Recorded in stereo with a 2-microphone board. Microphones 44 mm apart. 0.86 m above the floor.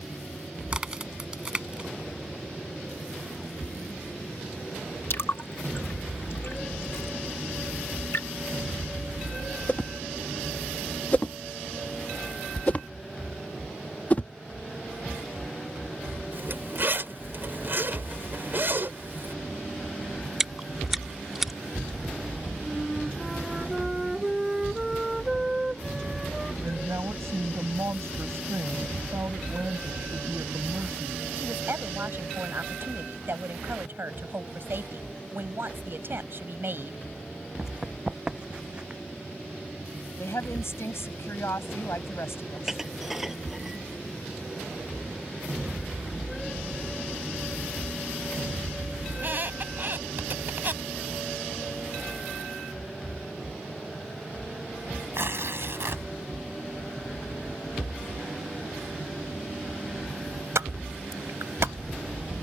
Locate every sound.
0.7 s a crack: 20° right (ahead or behind)
5.1 s a splash: 65° left (ahead or behind)
9.7 s a whoosh: 40° left (ahead or behind)
16.3 s a zipper: 55° right (ahead or behind)
20.4 s chewing: 5° right (ahead or behind)
22.7 s a flute: 10° right (ahead or behind)
26.6 s a woman speaking: 80° right
31.4 s a woman speaking: 60° right (ahead or behind)
37.6 s running footsteps: 15° right (ahead or behind); by 39.0 s 30° right (ahead or behind)
40.2 s a woman speaking: 75° left (ahead or behind)
42.5 s dishes clattering: 10° right (ahead or behind)
49.1 s a squeak: 50° right (ahead or behind)
55.1 s tearing paper: 70° right (ahead or behind)
60.5 s a pop: 80° right